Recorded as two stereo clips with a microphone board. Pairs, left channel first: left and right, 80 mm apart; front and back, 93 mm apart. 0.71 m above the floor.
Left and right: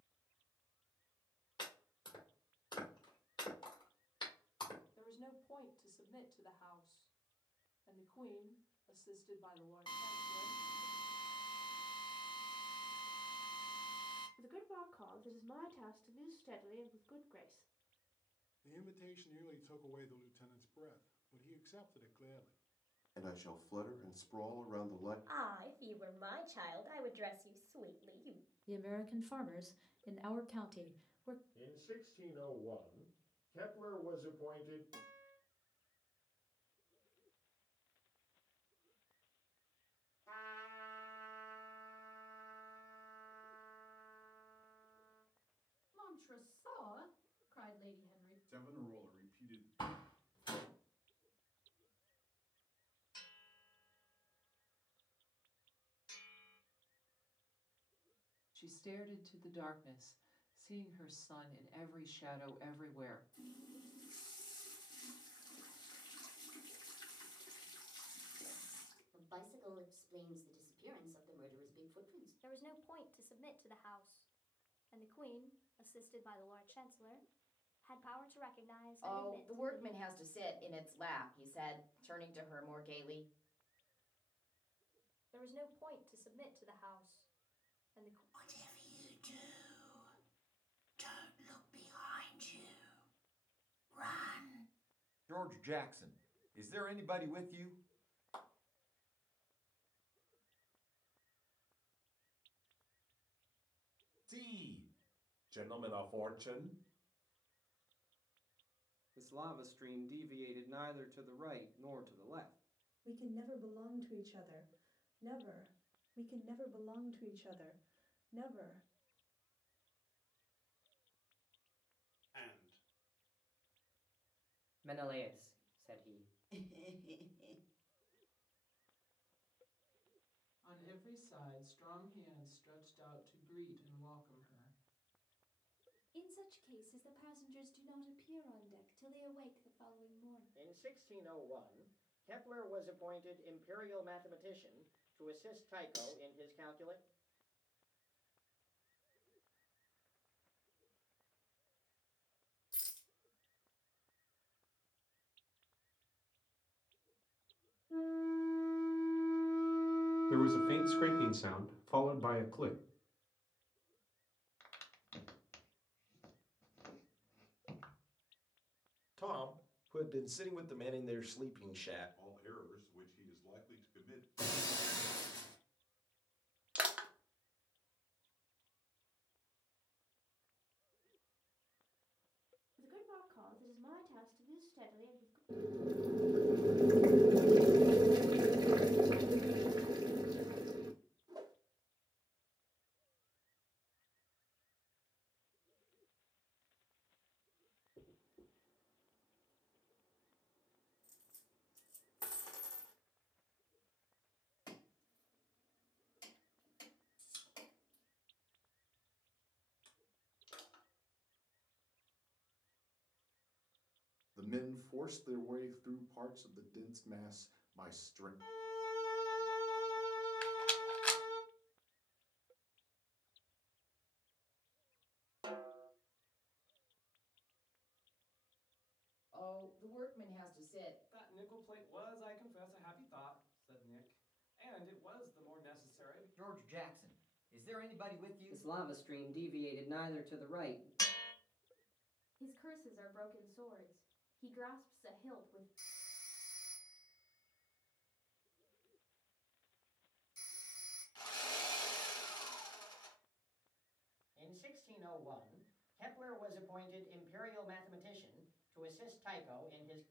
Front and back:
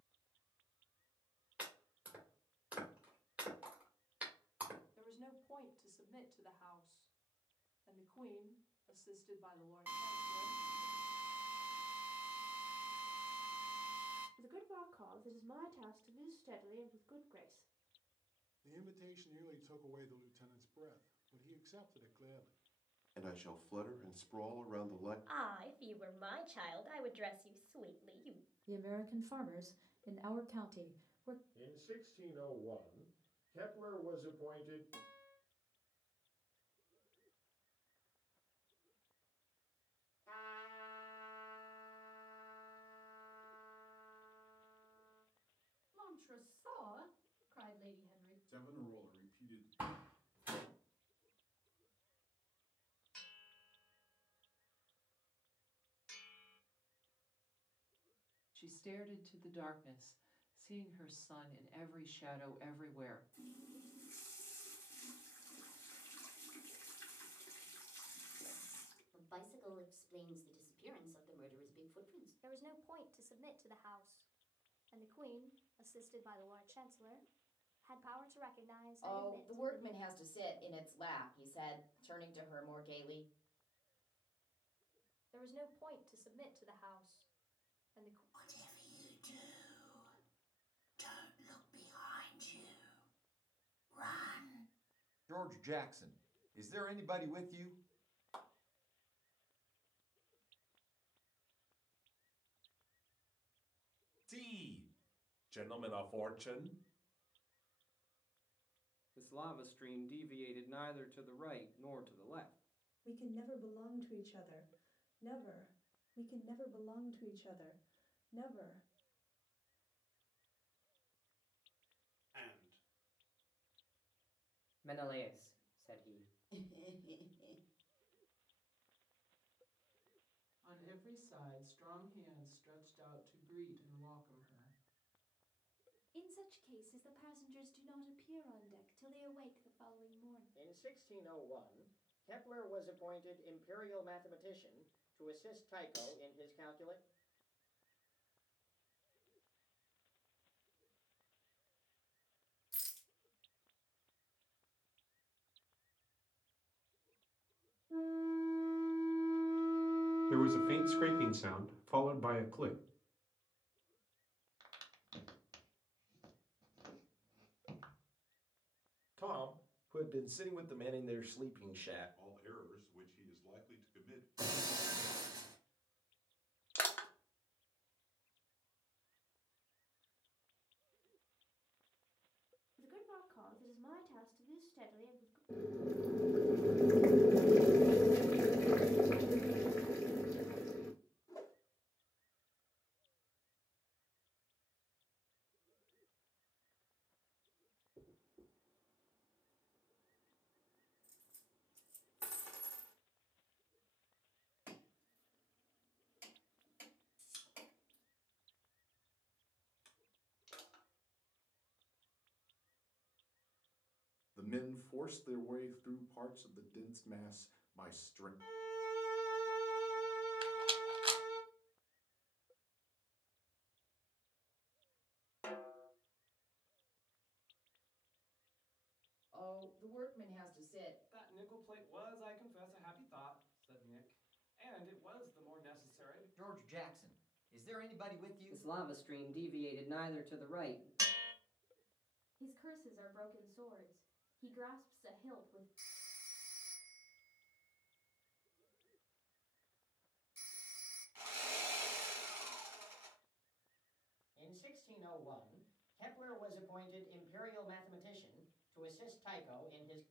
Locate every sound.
1.6 s chopping: 105° left, 1.6 m
5.0 s a woman speaking: 85° left, 1.5 m
9.9 s a drill: 110° left, 1.0 m
14.4 s a woman speaking: 155° left, 0.6 m
18.6 s a man speaking: 140° left, 0.6 m
23.2 s a man speaking: 75° left, 0.8 m
25.3 s a woman speaking: 105° right, 0.7 m
28.7 s a woman speaking: 175° right, 0.5 m
31.6 s a man speaking: 130° left, 1.8 m
34.9 s a guitar: 65° right, 1.1 m
40.3 s a trumpet: 60° left, 1.4 m
45.9 s a woman speaking: 105° left, 2 m
48.5 s a man speaking: 25° right, 1.6 m
49.8 s a door slam: 110° left, 3 m
53.1 s a bell: 80° left, 1.9 m
58.5 s a woman speaking: 70° left, 1.2 m
63.3 s a running tap: 60° left, 1.1 m
69.1 s a woman speaking: 75° right, 1.4 m
72.4 s a woman speaking: 140° left, 0.6 m
79.0 s a woman speaking: 15° left, 1.2 m
85.3 s a woman speaking: 115° right, 0.8 m
88.3 s whispering: 15° left, 1.3 m
95.3 s a man speaking: 140° right, 0.6 m
98.3 s a clap: 90° left, 1.6 m
104.3 s a man speaking: 90° right, 0.8 m
109.2 s a man speaking: 60° right, 0.6 m
113.0 s a woman speaking: 50° right, 1.3 m
116.2 s a woman speaking: 20° right, 1.3 m
122.3 s a man speaking: 120° left, 2 m
124.8 s a man speaking: 25° right, 0.8 m
126.5 s laughter: 5° left, 1.0 m
130.6 s a woman speaking: 120° left, 2.5 m
136.1 s a woman speaking: 80° left, 1.5 m
140.6 s a man speaking: 20° right, 1.3 m
145.9 s cutlery clinking: 45° right, 1.1 m
152.7 s a rattle: 90° left, 0.7 m
157.9 s a flute: 125° left, 2.5 m
160.3 s a man speaking: 105° left, 1.7 m
164.6 s a crack: 140° left, 0.9 m
169.2 s a man speaking: straight behind, 0.8 m
172.2 s a man speaking: 95° left, 1.6 m
174.4 s breaking glass: 130° left, 1.7 m
176.8 s crushing: 35° right, 0.7 m
182.8 s a woman speaking: 90° right, 1.0 m
185.5 s boiling: 55° right, 1.1 m
191.3 s a whoosh: 50° right, 0.6 m
198.0 s a dropped coin: 115° left, 3 m
204.7 s chopping: 110° left, 2.5 m
207.2 s a pop: 95° left, 1.9 m
210.5 s crushing: 90° left, 1.7 m
214.4 s a man speaking: 60° right, 0.9 m
218.4 s a violin: 125° left, 1.3 m
220.4 s a rattle: 160° left, 0.7 m
225.4 s a snare drum: 70° right, 0.6 m
229.3 s a woman speaking: 85° left, 2 m
231.1 s a man speaking: 85° left, 1.9 m
236.4 s a man speaking: 100° right, 1.1 m
238.5 s a man speaking: 70° left, 1.0 m
241.0 s a bell: 130° left, 0.7 m
242.4 s a woman speaking: 140° left, 1.2 m
245.8 s a phone ringing: 115° left, 2 m
251.2 s sawing: 115° left, 1.7 m
254.4 s a man speaking: 20° right, 1.7 m